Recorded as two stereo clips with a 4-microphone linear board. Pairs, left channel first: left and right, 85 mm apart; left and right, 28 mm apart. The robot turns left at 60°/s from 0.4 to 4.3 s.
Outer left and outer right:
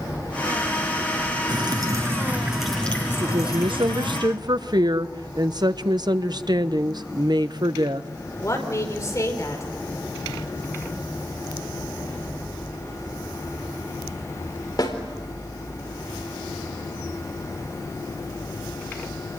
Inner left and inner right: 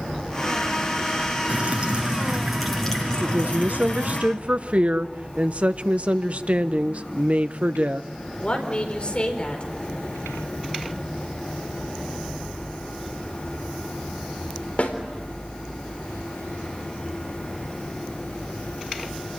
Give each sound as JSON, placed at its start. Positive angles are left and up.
{"t": 1.5, "sound": "dripping", "azimuth_deg": -110, "distance_m": 3.0}
{"t": 3.2, "sound": "a woman speaking", "azimuth_deg": -60, "distance_m": 1.0}
{"t": 8.4, "sound": "a woman speaking", "side_deg": 35, "distance_m": 4.5}
{"t": 14.8, "sound": "a snare drum", "side_deg": 50, "distance_m": 4.0}